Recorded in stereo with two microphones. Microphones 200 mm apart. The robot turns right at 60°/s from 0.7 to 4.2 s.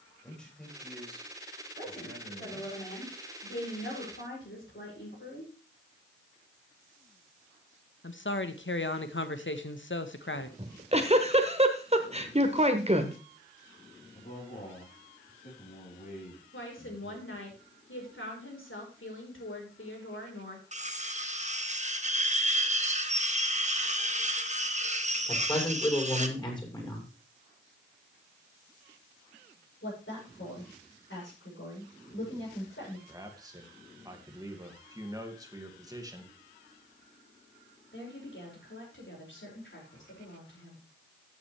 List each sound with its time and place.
0.2 s a man speaking: 175° left, 6 m; by 2.8 s 60° right, 6 m
1.8 s a woman speaking: 25° right, 7 m; by 5.5 s 120° left, 7 m
8.0 s a man speaking: 70° left (ahead or behind), 1.1 m
10.6 s a giggle: 30° right (ahead or behind), 1.3 m
14.1 s a man speaking: 50° left (ahead or behind), 4 m
16.5 s a woman speaking: 85° left, 4 m
20.7 s cutlery clinking: 35° right (ahead or behind), 1.0 m
25.3 s a man speaking: 20° left (ahead or behind), 6.5 m
29.8 s a woman speaking: 75° left (ahead or behind), 7.5 m
33.1 s a man speaking: 20° right (ahead or behind), 2 m
37.9 s a woman speaking: 70° left (ahead or behind), 5.5 m